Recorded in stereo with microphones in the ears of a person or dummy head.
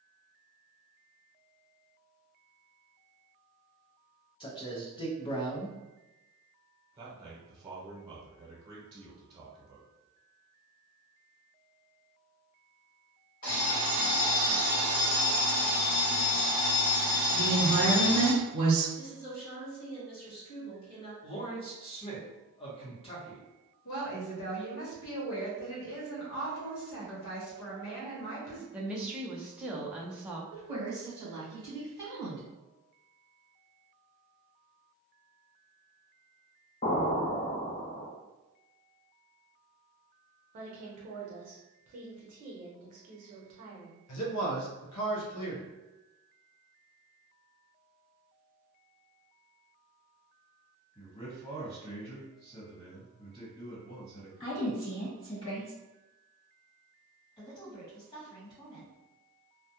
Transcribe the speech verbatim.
such as Dick Brown. That night the father and mother had a great deal to talk about. The environment was Missus O'Shaughnessy and Mister Struble came out. Lawrence Smith of Kentucky. Well, Isabel, you must be aware that it is an awful sacrifice for a man in my position. The mystery was still unsolved. But where is such a lackey to be found? But it came towards us, pleading fatigue and an excuse for retiring. As it was, the cars cleared it. "You've rid far, stranger," said the man, who Dick knew at once had a... I didn't see it, said Grace. The little brute was suffering torment.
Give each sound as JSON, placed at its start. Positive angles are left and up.
{"t": 4.4, "sound": "a man speaking", "side_deg": 25, "distance_m": 0.6}
{"t": 7.0, "sound": "a man speaking", "side_deg": -25, "distance_m": 0.8}
{"t": 13.4, "sound": "an alarm clock", "side_deg": 45, "distance_m": 1.1}
{"t": 17.3, "sound": "a woman speaking", "side_deg": -30, "distance_m": 0.5}
{"t": 19.0, "sound": "a woman speaking", "side_deg": 60, "distance_m": 1.0}
{"t": 21.2, "sound": "a man speaking", "side_deg": 30, "distance_m": 1.0}
{"t": 23.9, "sound": "a woman speaking", "side_deg": 65, "distance_m": 1.0}
{"t": 28.7, "sound": "a woman speaking", "side_deg": -10, "distance_m": 0.6}
{"t": 30.5, "sound": "a woman speaking", "side_deg": -25, "distance_m": 1.2}
{"t": 36.8, "sound": "an explosion", "side_deg": 25, "distance_m": 0.6}
{"t": 40.5, "sound": "a woman speaking", "side_deg": -45, "distance_m": 0.8}
{"t": 44.1, "sound": "a man speaking", "side_deg": 90, "distance_m": 0.6}
{"t": 51.0, "sound": "a man speaking", "side_deg": 25, "distance_m": 1.5}
{"t": 54.4, "sound": "a woman speaking", "side_deg": 25, "distance_m": 1.4}
{"t": 57.4, "sound": "a woman speaking", "side_deg": 25, "distance_m": 1.5}